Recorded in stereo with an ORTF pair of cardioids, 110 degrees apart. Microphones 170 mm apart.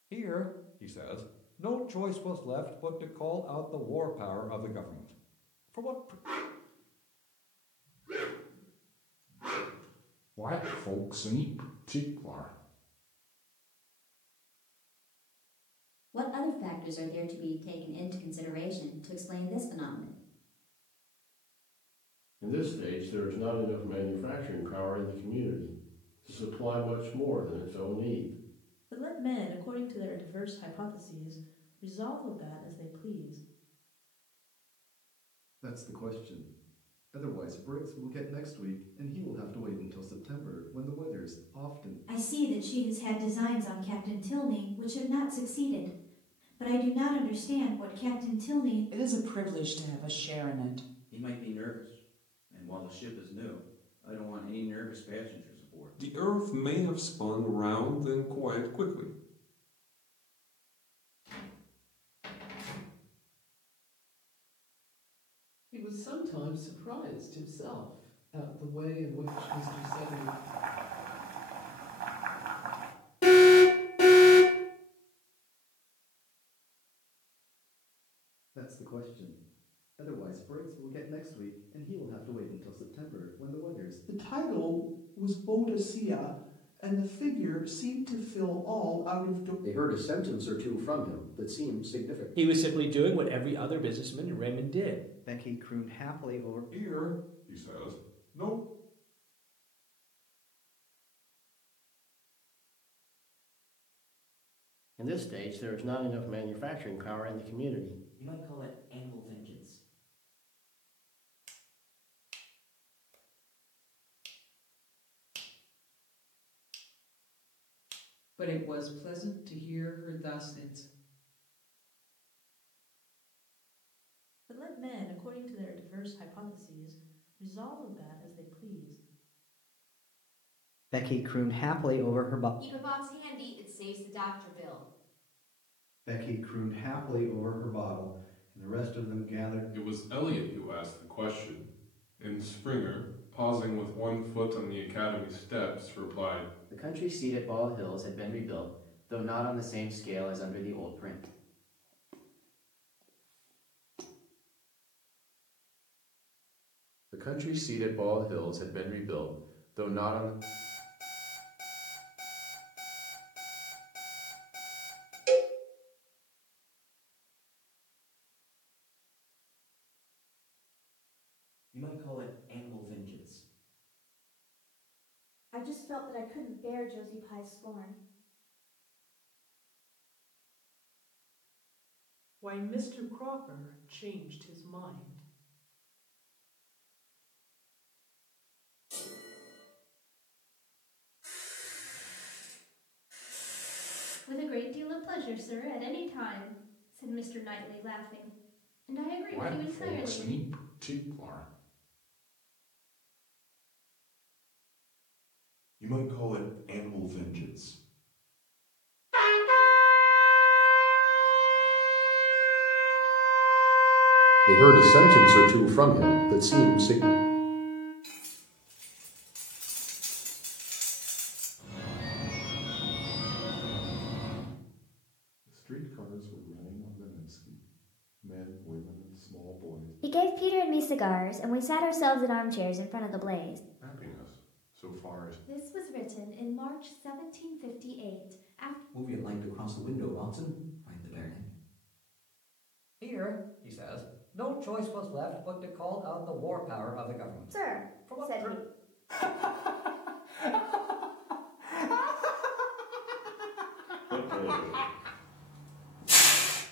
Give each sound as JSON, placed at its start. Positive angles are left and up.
{"t": 0.1, "sound": "a man speaking", "azimuth_deg": 45, "distance_m": 0.6}
{"t": 6.2, "sound": "a whoosh", "azimuth_deg": -5, "distance_m": 0.9}
{"t": 10.4, "sound": "a man speaking", "azimuth_deg": 10, "distance_m": 0.5}
{"t": 16.1, "sound": "a woman speaking", "azimuth_deg": 60, "distance_m": 1.1}
{"t": 22.4, "sound": "a man speaking", "azimuth_deg": 30, "distance_m": 1.2}
{"t": 28.9, "sound": "a woman speaking", "azimuth_deg": 35, "distance_m": 1.1}
{"t": 35.6, "sound": "a man speaking", "azimuth_deg": -5, "distance_m": 1.8}
{"t": 42.1, "sound": "a woman speaking", "azimuth_deg": 40, "distance_m": 1.5}
{"t": 48.9, "sound": "a woman speaking", "azimuth_deg": -30, "distance_m": 0.9}
{"t": 51.1, "sound": "a man speaking", "azimuth_deg": 55, "distance_m": 1.0}
{"t": 56.0, "sound": "a man speaking", "azimuth_deg": 35, "distance_m": 0.9}
{"t": 61.2, "sound": "a cupboard door", "azimuth_deg": 65, "distance_m": 1.6}
{"t": 65.7, "sound": "a woman speaking", "azimuth_deg": 45, "distance_m": 2.5}
{"t": 69.3, "sound": "boiling", "azimuth_deg": -60, "distance_m": 0.7}
{"t": 73.2, "sound": "an alarm", "azimuth_deg": 40, "distance_m": 2.5}
{"t": 78.5, "sound": "a man speaking", "azimuth_deg": 65, "distance_m": 0.7}
{"t": 84.1, "sound": "a woman speaking", "azimuth_deg": 30, "distance_m": 1.5}
{"t": 89.6, "sound": "a man speaking", "azimuth_deg": 30, "distance_m": 1.9}
{"t": 92.4, "sound": "a man speaking", "azimuth_deg": -30, "distance_m": 0.6}
{"t": 95.3, "sound": "a man speaking", "azimuth_deg": 55, "distance_m": 0.6}
{"t": 96.7, "sound": "a man speaking", "azimuth_deg": 30, "distance_m": 1.9}
{"t": 105.0, "sound": "a man speaking", "azimuth_deg": 0, "distance_m": 0.7}
{"t": 108.2, "sound": "a man speaking", "azimuth_deg": 65, "distance_m": 1.3}
{"t": 111.5, "sound": "a finger snap", "azimuth_deg": -45, "distance_m": 0.7}
{"t": 118.4, "sound": "a woman speaking", "azimuth_deg": 55, "distance_m": 1.2}
{"t": 124.5, "sound": "a woman speaking", "azimuth_deg": -5, "distance_m": 1.6}
{"t": 130.9, "sound": "a man speaking", "azimuth_deg": 25, "distance_m": 0.5}
{"t": 132.6, "sound": "a woman speaking", "azimuth_deg": 25, "distance_m": 1.7}
{"t": 136.1, "sound": "a man speaking", "azimuth_deg": 35, "distance_m": 2.0}
{"t": 139.7, "sound": "a man speaking", "azimuth_deg": 65, "distance_m": 1.1}
{"t": 146.7, "sound": "a man speaking", "azimuth_deg": 10, "distance_m": 2.0}
{"t": 151.2, "sound": "a squeak", "azimuth_deg": -30, "distance_m": 0.5}
{"t": 157.1, "sound": "a man speaking", "azimuth_deg": -20, "distance_m": 0.7}
{"t": 160.4, "sound": "an alarm clock", "azimuth_deg": 50, "distance_m": 1.7}
{"t": 165.3, "sound": "a cowbell", "azimuth_deg": -55, "distance_m": 0.8}
{"t": 171.7, "sound": "a man speaking", "azimuth_deg": 45, "distance_m": 1.7}
{"t": 175.5, "sound": "a woman speaking", "azimuth_deg": 30, "distance_m": 1.8}
{"t": 182.4, "sound": "a woman speaking", "azimuth_deg": -10, "distance_m": 0.9}
{"t": 188.9, "sound": "a chime", "azimuth_deg": 40, "distance_m": 2.0}
{"t": 191.2, "sound": "a squeak", "azimuth_deg": 20, "distance_m": 1.3}
{"t": 194.3, "sound": "a woman speaking", "azimuth_deg": 65, "distance_m": 1.7}
{"t": 199.3, "sound": "a man speaking", "azimuth_deg": 5, "distance_m": 1.1}
{"t": 205.8, "sound": "a man speaking", "azimuth_deg": 45, "distance_m": 1.8}
{"t": 209.1, "sound": "a trumpet", "azimuth_deg": 30, "distance_m": 1.4}
{"t": 214.5, "sound": "a man speaking", "azimuth_deg": -25, "distance_m": 0.7}
{"t": 216.0, "sound": "a piano", "azimuth_deg": -10, "distance_m": 1.3}
{"t": 218.0, "sound": "cutlery clinking", "azimuth_deg": 5, "distance_m": 1.4}
{"t": 221.6, "sound": "a phone ringing", "azimuth_deg": 10, "distance_m": 1.7}
{"t": 225.5, "sound": "a man speaking", "azimuth_deg": 45, "distance_m": 1.2}
{"t": 230.0, "sound": "a woman speaking", "azimuth_deg": 20, "distance_m": 0.5}
{"t": 233.8, "sound": "a man speaking", "azimuth_deg": 20, "distance_m": 1.2}
{"t": 235.5, "sound": "a woman speaking", "azimuth_deg": 55, "distance_m": 0.8}
{"t": 238.9, "sound": "a man speaking", "azimuth_deg": 40, "distance_m": 2.5}
{"t": 243.0, "sound": "a man speaking", "azimuth_deg": 5, "distance_m": 1.5}
{"t": 247.5, "sound": "a woman speaking", "azimuth_deg": -20, "distance_m": 0.9}
{"t": 249.1, "sound": "laughter", "azimuth_deg": 25, "distance_m": 0.8}
{"t": 254.1, "sound": "a rattle", "azimuth_deg": 35, "distance_m": 1.0}